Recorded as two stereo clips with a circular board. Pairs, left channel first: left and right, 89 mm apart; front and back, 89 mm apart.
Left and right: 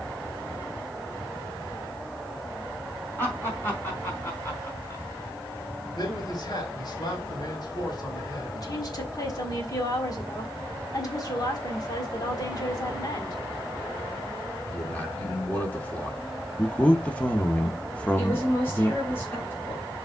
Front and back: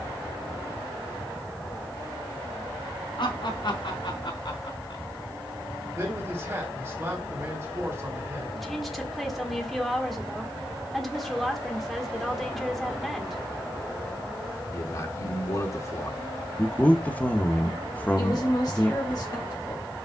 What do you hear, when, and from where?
3.2 s laughter: 20° left, 3.5 m; by 5.0 s 35° left, 4 m
6.0 s a man speaking: 125° left, 2.5 m
8.6 s a woman speaking: 90° left, 1.5 m
14.7 s a man speaking: 30° left, 1.7 m
16.6 s a man speaking: 40° left, 0.7 m
18.2 s a woman speaking: 30° left, 2.5 m